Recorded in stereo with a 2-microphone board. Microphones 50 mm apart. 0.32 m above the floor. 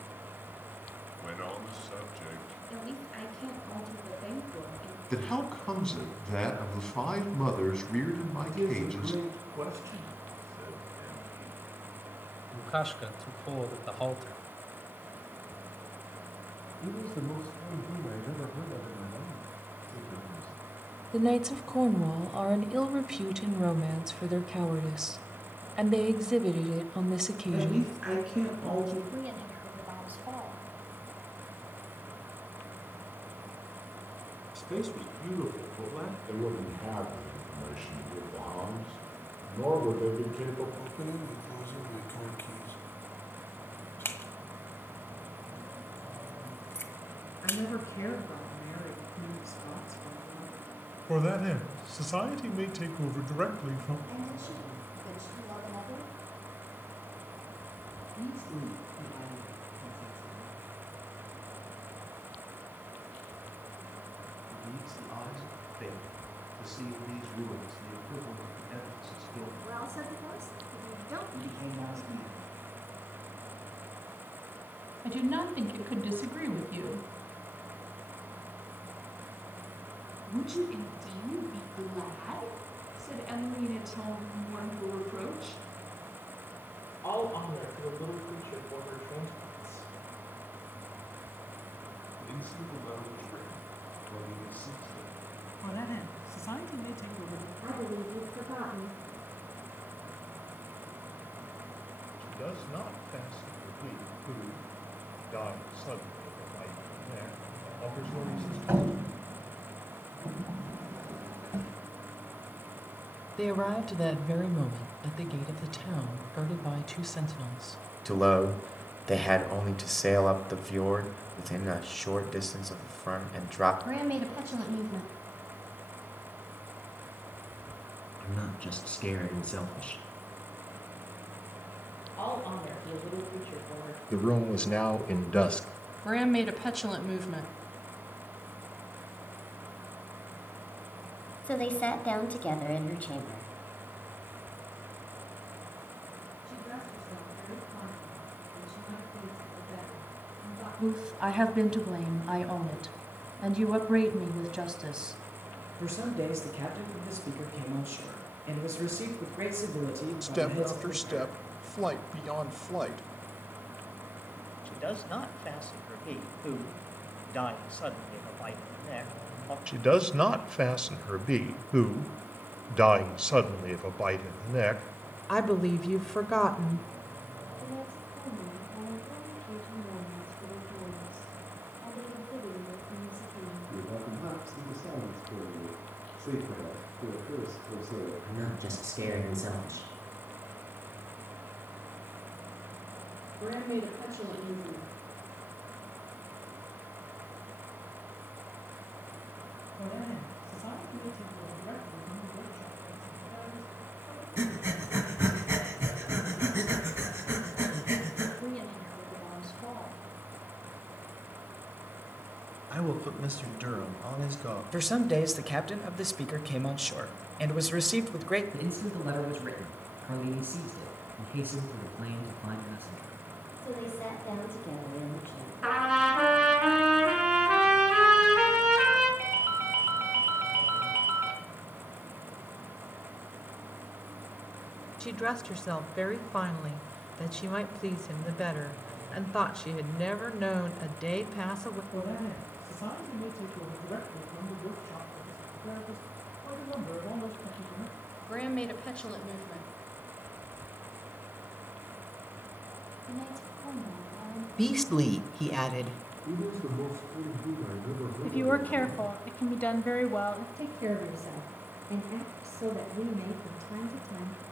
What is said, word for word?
when on the subject. At least I can't alter the bank book. Then how comes it that of the five mothers reared in my cages? That's a great question, said Enki. Lukashka took hold of the halter. It is the most fun thing I've ever heard of in my life. The Knights of Cornwall are an ill repute in romance for their cowardice, and they exhibited it on this occasion. At least I can't alter. Brienne had heard the bombs fall. His face was beautiful, but what? They wouldn't have the information to give the Hounds, nor would they be capable of opening and closing my car keys. I never cared about Mary Queen's thoughts for her. For that end, society may take over directly from... And did she? Did she love another? Please leave. It needs the eyes of faith to see in these ruins the equivalent of the Ephesus building. Well said the voice. You don't became wise man. I do not think it could disagree with you. Would you indeed be glad? Said Emily in a tone of mournful reproach. All honor to the little creature for her transplants. Instant about the tree, while you can see them. For that end, society may take over. I believe you've forgotten. She does not fancy the weak who, dying suddenly of a light man, offers no resistance. They arrived that very moment at the gate of the town, guarded by two sentinels. To load, they had only to sail up the fjord within a short distance of the front and drop. Graham made a petulant movement. I'm not just scared and selfish. All honor to the little creature for her. The room was now in dusk. Graham made a petulant movement. So they sat down together in her chamber. She dressed herself very calmly, and she went face to the bed, and thought, Ruth, I have been to blame, I own it, and you upbraid me with justice. For some days the captain of the Speaker came on shore, and was received with great civility. Step after step, flight beyond flight. She does not fasten her gait, who, dying suddenly of a bite in the neck, She does not fasten her bee, who, dying suddenly of a bite in the neck. I believe you've forgotten. I'm not just scared and selfish. Graham made a petulant movement. I will put Mister Durham on his guard. For some days the captain of the Speaker came on shore, and was received with great... The instant the letter was written, Carlini seized it, and hastened for the plane to find the messenger. So they sat down together in the chamber. She dressed herself very finely, that she might please him the better, and thought she had never known a day pass away. For that end, society may take over directly from the workshop of the therapist, or the number of almost twenty minutes. Graham made a petulant movement. The Knights of Cornwall. Beastly, he added. It is the most fun thing I've ever heard. If you are careful, it can be done very well. Take care of yourself, and act so that we may from time to time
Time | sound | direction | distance
1.2 | a man speaking | 5° right (ahead or behind) | 1.9 m
2.7 | a woman speaking | 10° left (ahead or behind) | 4 m
5.1 | a man speaking | 15° left (ahead or behind) | 3 m
8.4 | a man speaking | 70° right (ahead or behind) | 4.5 m
12.5 | a man speaking | 5° left (ahead or behind) | 1.5 m
16.8 | a man speaking | 30° left (ahead or behind) | 1.8 m
21.1 | a woman speaking | 10° right (ahead or behind) | 1.1 m
27.5 | a woman speaking | 20° right (ahead or behind) | 4 m
29.1 | a woman speaking | 35° right (ahead or behind) | 1.9 m
34.5 | a man speaking | centre (ahead or behind) | 2.5 m
36.3 | a man speaking | 15° right (ahead or behind) | 7.5 m
40.8 | keys jangling | 50° left (ahead or behind) | 1.4 m
47.4 | a woman speaking | 65° left (ahead or behind) | 4.5 m
51.1 | a man speaking | centre (ahead or behind) | 1.4 m
54.1 | a woman speaking | 60° right (ahead or behind) | 7 m
58.2 | a man speaking | 50° left (ahead or behind) | 8.5 m
64.5 | a man speaking | 10° right (ahead or behind) | 2.5 m
69.6 | a woman speaking | 55° right (ahead or behind) | 3 m
71.3 | a man speaking | 75° right (ahead or behind) | 6.5 m
75.0 | a woman speaking | 40° right (ahead or behind) | 2.5 m
80.3 | a woman speaking | 5° right (ahead or behind) | 3.5 m
87.0 | a woman speaking | 50° left (ahead or behind) | 10 m
92.2 | a man speaking | 35° left (ahead or behind) | 3.5 m
95.6 | a man speaking | 65° left (ahead or behind) | 2 m
97.6 | a woman speaking | 75° right (ahead or behind) | 6.5 m
102.2 | a man speaking | 25° left (ahead or behind) | 1.4 m
108.0 | a sliding door | 55° right (ahead or behind) | 2 m
113.4 | a woman speaking | 5° left (ahead or behind) | 1.2 m
118.0 | a man speaking | 5° left (ahead or behind) | 1.5 m
123.8 | a woman speaking | 55° right (ahead or behind) | 1.9 m
128.2 | a man speaking | 25° left (ahead or behind) | 3 m
132.2 | a woman speaking | 40° left (ahead or behind) | 7.5 m
134.1 | a man speaking | 25° left (ahead or behind) | 1.2 m
136.0 | a woman speaking | centre (ahead or behind) | 1.4 m
141.4 | a woman speaking | 30° left (ahead or behind) | 1.3 m
146.4 | a woman speaking | 15° right (ahead or behind) | 6 m
150.8 | a woman speaking | 20° right (ahead or behind) | 1.7 m
155.8 | a man speaking | 60° right (ahead or behind) | 5.5 m
160.2 | a woman speaking | 5° right (ahead or behind) | 1.0 m
164.7 | a man speaking | 25° left (ahead or behind) | 1.3 m
169.7 | a man speaking | 15° right (ahead or behind) | 0.9 m
175.3 | a woman speaking | 10° left (ahead or behind) | 0.9 m
177.6 | a woman speaking | 25° left (ahead or behind) | 8 m
183.7 | a man speaking | 45° right (ahead or behind) | 7.5 m
188.2 | a man speaking | 75° right (ahead or behind) | 6 m
193.4 | a woman speaking | 80° right | 5.5 m
199.8 | a man speaking | 55° left (ahead or behind) | 9.5 m
204.4 | breathing | 50° right (ahead or behind) | 2.5 m
208.4 | a woman speaking | 20° left (ahead or behind) | 4 m
212.7 | a man speaking | 40° right (ahead or behind) | 1.8 m
214.7 | a man speaking | 5° right (ahead or behind) | 1.1 m
218.5 | a man speaking | 50° right (ahead or behind) | 2.5 m
223.6 | a woman speaking | 45° left (ahead or behind) | 7 m
225.6 | a trumpet | 15° right (ahead or behind) | 4.5 m
229.2 | a ringtone | 55° right (ahead or behind) | 2.5 m
235.0 | a woman speaking | 15° left (ahead or behind) | 0.9 m
241.9 | a man speaking | 55° left (ahead or behind) | 8 m
248.3 | a woman speaking | 20° left (ahead or behind) | 1.6 m
253.1 | a woman speaking | 5° left (ahead or behind) | 2.5 m
254.6 | a man speaking | 5° left (ahead or behind) | 0.9 m
256.2 | a man speaking | 70° right (ahead or behind) | 4 m
258.2 | a woman speaking | 35° left (ahead or behind) | 1.3 m
260.6 | a woman speaking | 75° right (ahead or behind) | 5.5 m